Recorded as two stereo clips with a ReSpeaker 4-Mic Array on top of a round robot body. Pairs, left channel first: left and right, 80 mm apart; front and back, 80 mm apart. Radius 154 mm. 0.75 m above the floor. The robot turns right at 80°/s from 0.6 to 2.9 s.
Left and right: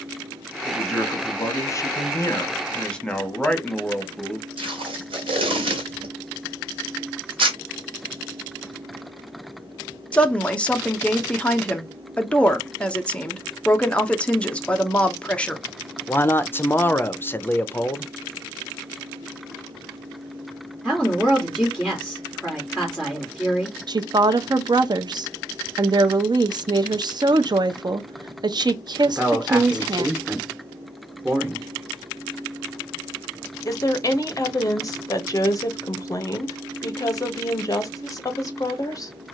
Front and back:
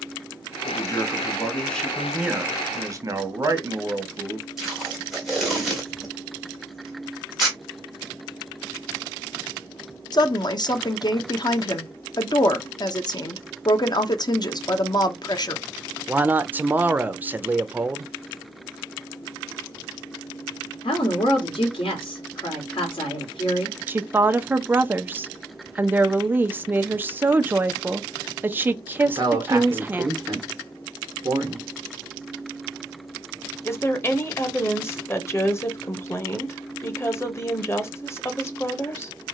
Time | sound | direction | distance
0.7 | a man speaking | 15° right | 1.1 m
4.6 | tape being pulled | 95° right | 1.4 m
10.1 | a woman speaking | 15° left | 0.7 m
16.1 | a man speaking | 130° left | 0.6 m
20.8 | a woman speaking | straight ahead | 1.6 m
23.9 | a woman speaking | 115° right | 0.6 m
29.1 | a man speaking | 150° right | 1.1 m
33.6 | a woman speaking | 50° left | 0.9 m